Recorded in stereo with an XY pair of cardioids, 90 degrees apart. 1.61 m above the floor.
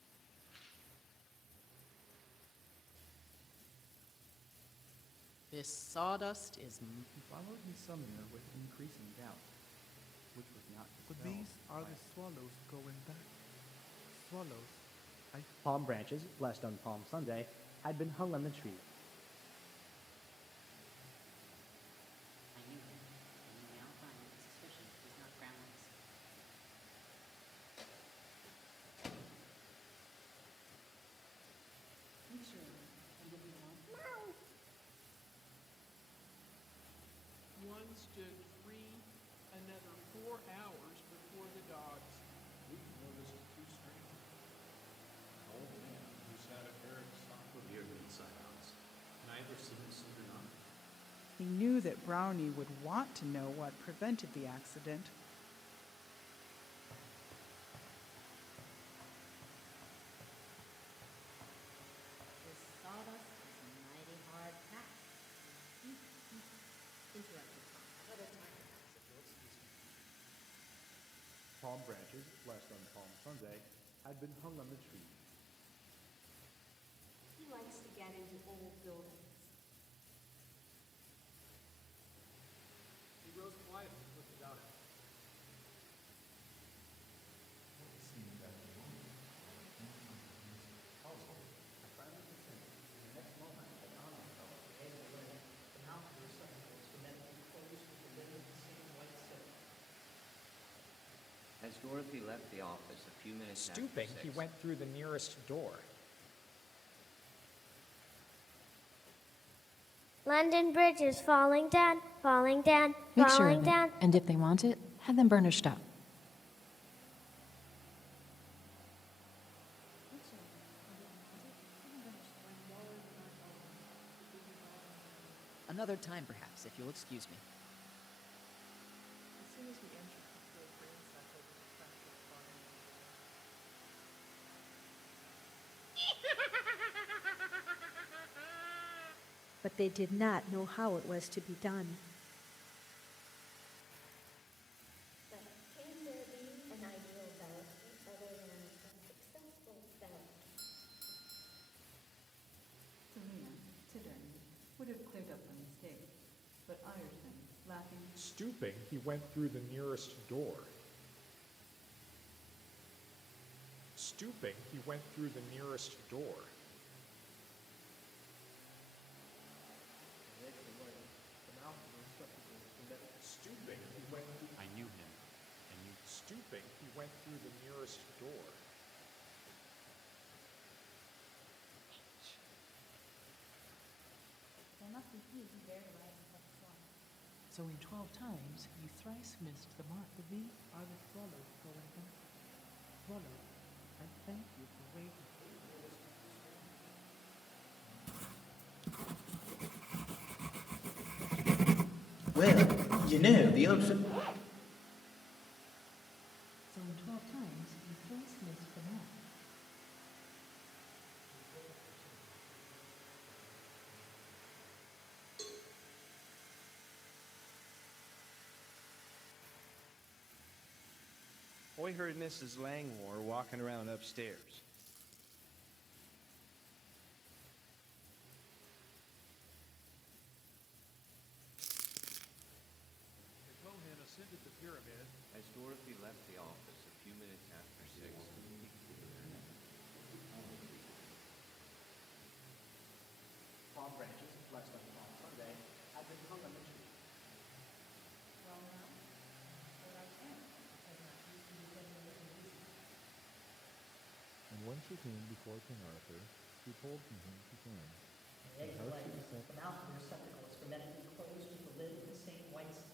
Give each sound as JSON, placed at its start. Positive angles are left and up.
{"t": 0.4, "sound": "a rattle", "azimuth_deg": -10, "distance_m": 7.0}
{"t": 5.5, "sound": "a woman speaking", "azimuth_deg": 25, "distance_m": 0.7}
{"t": 7.2, "sound": "a man speaking", "azimuth_deg": -65, "distance_m": 1.5}
{"t": 11.1, "sound": "a man speaking", "azimuth_deg": 50, "distance_m": 0.5}
{"t": 15.7, "sound": "a man speaking", "azimuth_deg": 5, "distance_m": 0.6}
{"t": 22.5, "sound": "a man speaking", "azimuth_deg": -70, "distance_m": 2.5}
{"t": 27.8, "sound": "a microwave", "azimuth_deg": 30, "distance_m": 2.5}
{"t": 32.3, "sound": "a woman speaking", "azimuth_deg": -20, "distance_m": 4.0}
{"t": 33.9, "sound": "a child speaking", "azimuth_deg": -20, "distance_m": 1.1}
{"t": 37.6, "sound": "a woman speaking", "azimuth_deg": 15, "distance_m": 2.5}
{"t": 42.7, "sound": "a man speaking", "azimuth_deg": 35, "distance_m": 4.5}
{"t": 47.5, "sound": "a man speaking", "azimuth_deg": -70, "distance_m": 4.0}
{"t": 51.4, "sound": "a woman speaking", "azimuth_deg": 45, "distance_m": 0.6}
{"t": 56.9, "sound": "footsteps", "azimuth_deg": -45, "distance_m": 7.0}
{"t": 62.4, "sound": "a woman speaking", "azimuth_deg": -25, "distance_m": 2.5}
{"t": 68.0, "sound": "a man speaking", "azimuth_deg": 35, "distance_m": 5.0}
{"t": 71.6, "sound": "a man speaking", "azimuth_deg": -50, "distance_m": 1.3}
{"t": 77.4, "sound": "a woman speaking", "azimuth_deg": 5, "distance_m": 5.5}
{"t": 83.2, "sound": "a man speaking", "azimuth_deg": 35, "distance_m": 4.0}
{"t": 87.8, "sound": "a man speaking", "azimuth_deg": -15, "distance_m": 7.5}
{"t": 91.8, "sound": "a man speaking", "azimuth_deg": 0, "distance_m": 5.5}
{"t": 94.6, "sound": "a man speaking", "azimuth_deg": -55, "distance_m": 6.5}
{"t": 101.6, "sound": "a man speaking", "azimuth_deg": -10, "distance_m": 2.5}
{"t": 103.5, "sound": "a man speaking", "azimuth_deg": 60, "distance_m": 0.8}
{"t": 110.3, "sound": "singing", "azimuth_deg": 10, "distance_m": 0.5}
{"t": 113.2, "sound": "a woman speaking", "azimuth_deg": 40, "distance_m": 0.5}
{"t": 120.1, "sound": "a woman speaking", "azimuth_deg": 50, "distance_m": 2.0}
{"t": 122.4, "sound": "a woman speaking", "azimuth_deg": -60, "distance_m": 5.5}
{"t": 125.7, "sound": "a man speaking", "azimuth_deg": 40, "distance_m": 0.5}
{"t": 129.4, "sound": "a woman speaking", "azimuth_deg": -55, "distance_m": 1.8}
{"t": 136.0, "sound": "laughter", "azimuth_deg": -15, "distance_m": 0.6}
{"t": 139.6, "sound": "a woman speaking", "azimuth_deg": 15, "distance_m": 0.6}
{"t": 145.3, "sound": "a woman speaking", "azimuth_deg": 15, "distance_m": 6.0}
{"t": 150.6, "sound": "a doorbell", "azimuth_deg": -30, "distance_m": 2.0}
{"t": 153.2, "sound": "a woman speaking", "azimuth_deg": -65, "distance_m": 3.5}
{"t": 158.2, "sound": "a man speaking", "azimuth_deg": -15, "distance_m": 1.0}
{"t": 164.0, "sound": "a man speaking", "azimuth_deg": -50, "distance_m": 1.0}
{"t": 170.2, "sound": "a man speaking", "azimuth_deg": 10, "distance_m": 3.0}
{"t": 173.2, "sound": "a man speaking", "azimuth_deg": 60, "distance_m": 4.0}
{"t": 174.6, "sound": "a man speaking", "azimuth_deg": -50, "distance_m": 0.8}
{"t": 176.1, "sound": "a man speaking", "azimuth_deg": -45, "distance_m": 1.5}
{"t": 181.9, "sound": "whispering", "azimuth_deg": -50, "distance_m": 0.9}
{"t": 184.7, "sound": "a woman speaking", "azimuth_deg": 40, "distance_m": 2.0}
{"t": 187.5, "sound": "a woman speaking", "azimuth_deg": 5, "distance_m": 1.5}
{"t": 190.2, "sound": "a man speaking", "azimuth_deg": 10, "distance_m": 1.5}
{"t": 195.4, "sound": "a man speaking", "azimuth_deg": 35, "distance_m": 5.0}
{"t": 198.1, "sound": "writing", "azimuth_deg": -20, "distance_m": 0.7}
{"t": 202.3, "sound": "a man speaking", "azimuth_deg": 55, "distance_m": 3.5}
{"t": 204.0, "sound": "a zipper", "azimuth_deg": -10, "distance_m": 0.7}
{"t": 206.7, "sound": "a woman speaking", "azimuth_deg": 20, "distance_m": 2.5}
{"t": 211.3, "sound": "a man speaking", "azimuth_deg": -15, "distance_m": 8.0}
{"t": 215.4, "sound": "a cowbell", "azimuth_deg": -25, "distance_m": 6.0}
{"t": 221.8, "sound": "a man speaking", "azimuth_deg": -30, "distance_m": 0.7}
{"t": 224.7, "sound": "a crack", "azimuth_deg": -25, "distance_m": 9.5}
{"t": 231.6, "sound": "a crack", "azimuth_deg": -65, "distance_m": 0.7}
{"t": 233.5, "sound": "a man speaking", "azimuth_deg": 60, "distance_m": 1.2}
{"t": 235.3, "sound": "a man speaking", "azimuth_deg": -30, "distance_m": 2.0}
{"t": 237.8, "sound": "a man speaking", "azimuth_deg": -65, "distance_m": 5.0}
{"t": 243.8, "sound": "a man speaking", "azimuth_deg": 70, "distance_m": 4.0}
{"t": 248.4, "sound": "a woman speaking", "azimuth_deg": -10, "distance_m": 8.0}
{"t": 254.5, "sound": "a man speaking", "azimuth_deg": -15, "distance_m": 0.6}
{"t": 258.4, "sound": "a man speaking", "azimuth_deg": -10, "distance_m": 6.5}